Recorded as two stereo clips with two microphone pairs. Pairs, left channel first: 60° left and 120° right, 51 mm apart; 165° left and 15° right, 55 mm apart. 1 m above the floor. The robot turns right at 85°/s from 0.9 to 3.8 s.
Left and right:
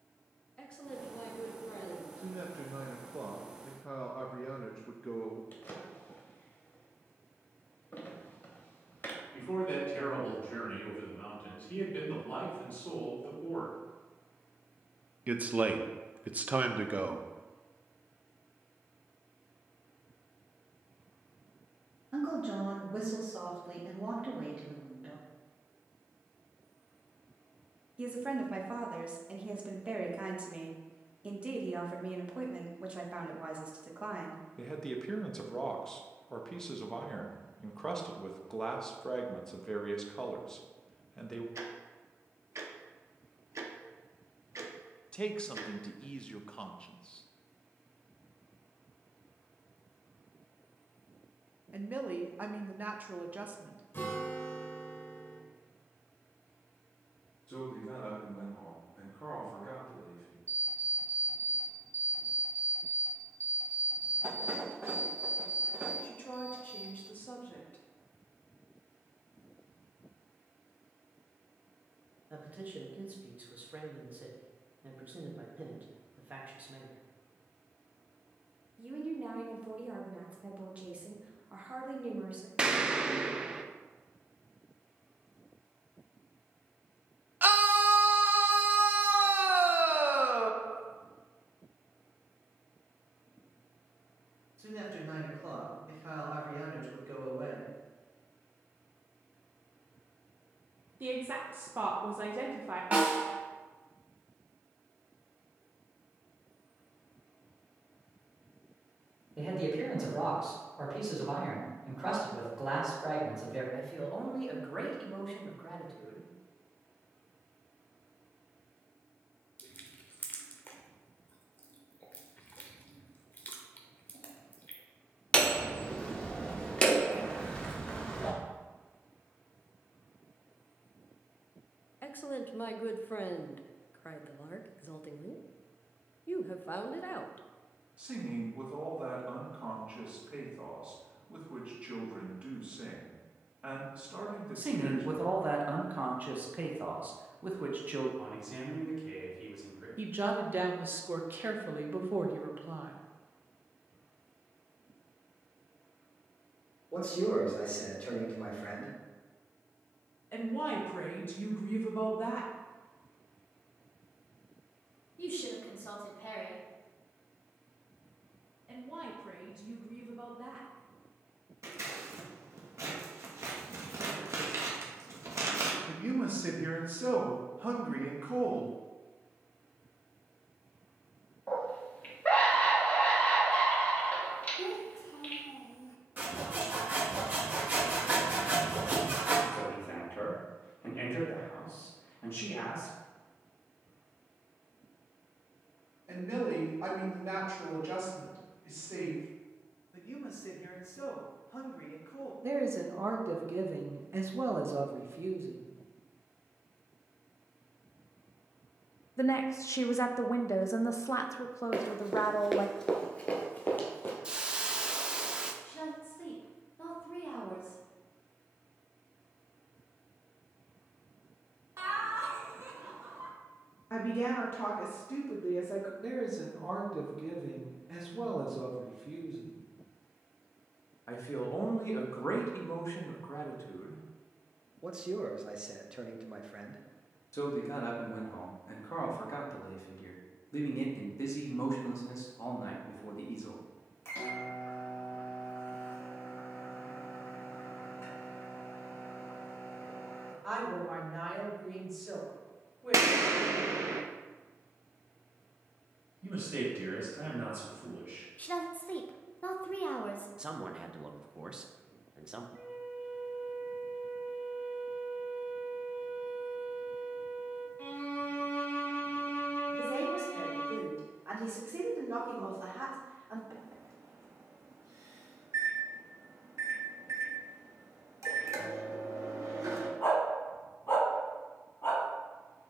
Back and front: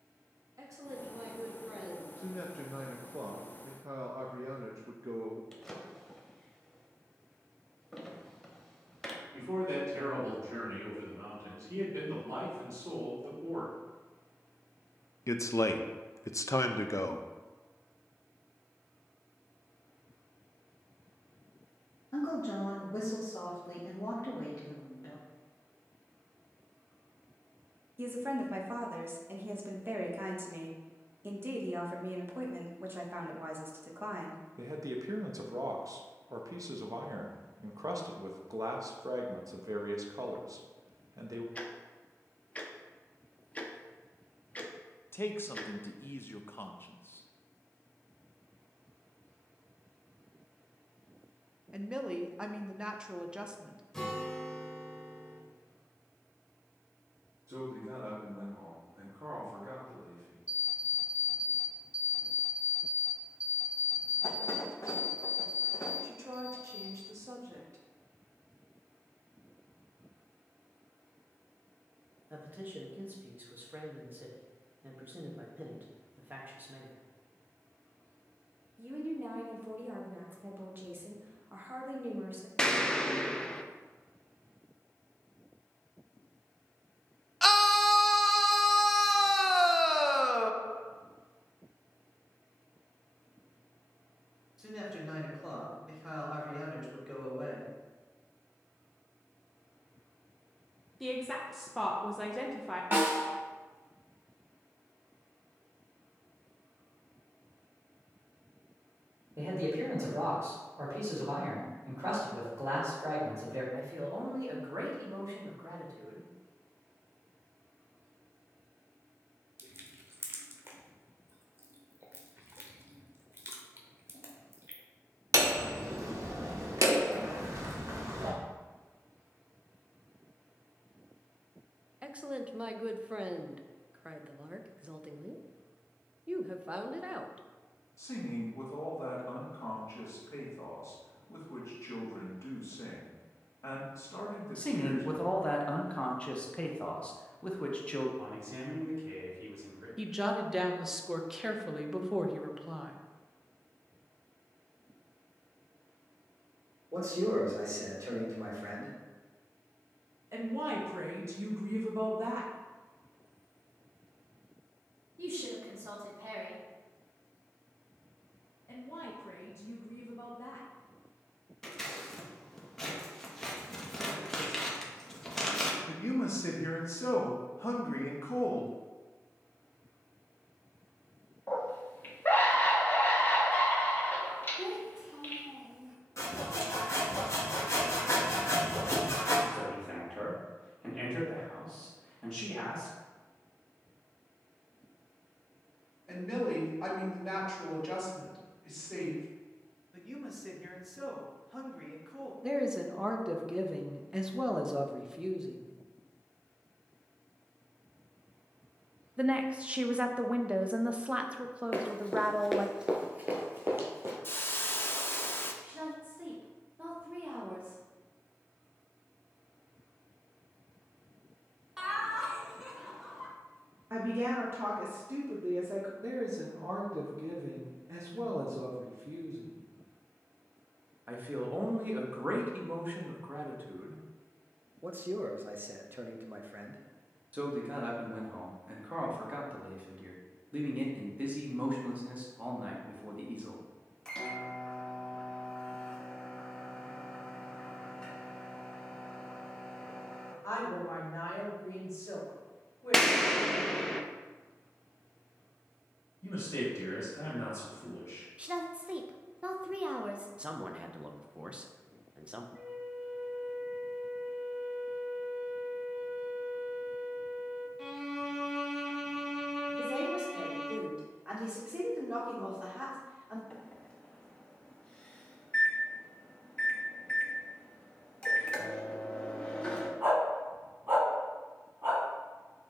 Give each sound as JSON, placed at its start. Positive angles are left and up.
{"t": 0.6, "sound": "a woman speaking", "azimuth_deg": -10, "distance_m": 1.5}
{"t": 2.2, "sound": "a man speaking", "azimuth_deg": -155, "distance_m": 0.6}
{"t": 5.5, "sound": "a drawer", "azimuth_deg": 85, "distance_m": 1.1}
{"t": 9.3, "sound": "a man speaking", "azimuth_deg": 5, "distance_m": 3.0}
{"t": 15.3, "sound": "a man speaking", "azimuth_deg": 180, "distance_m": 0.5}
{"t": 22.1, "sound": "a woman speaking", "azimuth_deg": 170, "distance_m": 1.2}
{"t": 28.0, "sound": "a woman speaking", "azimuth_deg": -55, "distance_m": 1.0}
{"t": 34.6, "sound": "a man speaking", "azimuth_deg": -15, "distance_m": 0.7}
{"t": 41.5, "sound": "ticking", "azimuth_deg": -130, "distance_m": 0.7}
{"t": 45.1, "sound": "a man speaking", "azimuth_deg": 125, "distance_m": 0.6}
{"t": 51.7, "sound": "a woman speaking", "azimuth_deg": -85, "distance_m": 0.5}
{"t": 53.9, "sound": "a guitar", "azimuth_deg": 85, "distance_m": 1.1}
{"t": 57.5, "sound": "a man speaking", "azimuth_deg": 5, "distance_m": 1.8}
{"t": 60.5, "sound": "an alarm clock", "azimuth_deg": -175, "distance_m": 2.0}
{"t": 66.0, "sound": "a woman speaking", "azimuth_deg": 10, "distance_m": 1.4}
{"t": 72.3, "sound": "a man speaking", "azimuth_deg": -65, "distance_m": 1.3}
{"t": 78.8, "sound": "a woman speaking", "azimuth_deg": -60, "distance_m": 1.3}
{"t": 82.6, "sound": "an explosion", "azimuth_deg": -160, "distance_m": 0.5}
{"t": 87.4, "sound": "a scream", "azimuth_deg": -115, "distance_m": 0.6}
{"t": 94.6, "sound": "a man speaking", "azimuth_deg": -95, "distance_m": 2.5}
{"t": 101.0, "sound": "a woman speaking", "azimuth_deg": -110, "distance_m": 0.7}
{"t": 102.9, "sound": "a snare drum", "azimuth_deg": -65, "distance_m": 2.5}
{"t": 109.4, "sound": "a man speaking", "azimuth_deg": -40, "distance_m": 2.0}
{"t": 113.7, "sound": "a man speaking", "azimuth_deg": -25, "distance_m": 1.7}
{"t": 119.6, "sound": "crushing", "azimuth_deg": 20, "distance_m": 1.0}
{"t": 125.3, "sound": "hammering", "azimuth_deg": -5, "distance_m": 1.2}
{"t": 132.0, "sound": "a woman speaking", "azimuth_deg": 50, "distance_m": 0.5}
{"t": 138.0, "sound": "a man speaking", "azimuth_deg": 180, "distance_m": 2.0}
{"t": 144.6, "sound": "a man speaking", "azimuth_deg": -145, "distance_m": 0.9}
{"t": 148.2, "sound": "a man speaking", "azimuth_deg": -40, "distance_m": 2.0}
{"t": 150.0, "sound": "a woman speaking", "azimuth_deg": -100, "distance_m": 0.7}
{"t": 156.9, "sound": "a man speaking", "azimuth_deg": 0, "distance_m": 3.0}
{"t": 160.3, "sound": "a woman speaking", "azimuth_deg": 20, "distance_m": 1.2}
{"t": 165.2, "sound": "a woman speaking", "azimuth_deg": 20, "distance_m": 2.0}
{"t": 168.7, "sound": "a woman speaking", "azimuth_deg": 170, "distance_m": 1.0}
{"t": 171.6, "sound": "scissors", "azimuth_deg": -110, "distance_m": 1.2}
{"t": 175.9, "sound": "a man speaking", "azimuth_deg": -165, "distance_m": 1.2}
{"t": 181.5, "sound": "a scream", "azimuth_deg": 115, "distance_m": 1.4}
{"t": 184.6, "sound": "a child speaking", "azimuth_deg": 65, "distance_m": 1.2}
{"t": 186.2, "sound": "sawing", "azimuth_deg": -170, "distance_m": 1.6}
{"t": 189.5, "sound": "a man speaking", "azimuth_deg": 70, "distance_m": 2.5}
{"t": 196.1, "sound": "a woman speaking", "azimuth_deg": -100, "distance_m": 3.0}
{"t": 199.9, "sound": "a man speaking", "azimuth_deg": 75, "distance_m": 1.3}
{"t": 202.4, "sound": "a man speaking", "azimuth_deg": -95, "distance_m": 0.8}
{"t": 209.2, "sound": "a woman speaking", "azimuth_deg": 55, "distance_m": 0.5}
{"t": 211.7, "sound": "running footsteps", "azimuth_deg": -165, "distance_m": 1.2}
{"t": 214.2, "sound": "a hiss", "azimuth_deg": 170, "distance_m": 0.6}
{"t": 215.6, "sound": "a woman speaking", "azimuth_deg": 35, "distance_m": 1.0}
{"t": 221.8, "sound": "laughter", "azimuth_deg": -95, "distance_m": 1.9}
{"t": 223.9, "sound": "a woman speaking", "azimuth_deg": 30, "distance_m": 0.8}
{"t": 226.0, "sound": "a man speaking", "azimuth_deg": -35, "distance_m": 1.2}
{"t": 231.1, "sound": "a man speaking", "azimuth_deg": 40, "distance_m": 1.1}
{"t": 234.8, "sound": "a man speaking", "azimuth_deg": -55, "distance_m": 0.7}
{"t": 237.3, "sound": "a man speaking", "azimuth_deg": 50, "distance_m": 1.2}
{"t": 244.1, "sound": "a microwave", "azimuth_deg": 95, "distance_m": 1.3}
{"t": 250.4, "sound": "a woman speaking", "azimuth_deg": 145, "distance_m": 2.0}
{"t": 252.9, "sound": "an explosion", "azimuth_deg": -110, "distance_m": 0.6}
{"t": 256.2, "sound": "a man speaking", "azimuth_deg": -160, "distance_m": 2.5}
{"t": 258.4, "sound": "a woman speaking", "azimuth_deg": 45, "distance_m": 0.6}
{"t": 260.4, "sound": "a man speaking", "azimuth_deg": -65, "distance_m": 0.5}
{"t": 262.6, "sound": "a flute", "azimuth_deg": -70, "distance_m": 0.9}
{"t": 267.8, "sound": "a violin", "azimuth_deg": 75, "distance_m": 0.6}
{"t": 269.8, "sound": "a woman speaking", "azimuth_deg": -85, "distance_m": 2.0}
{"t": 273.5, "sound": "a microwave", "azimuth_deg": -120, "distance_m": 1.0}
{"t": 280.0, "sound": "a dog barking", "azimuth_deg": 30, "distance_m": 1.9}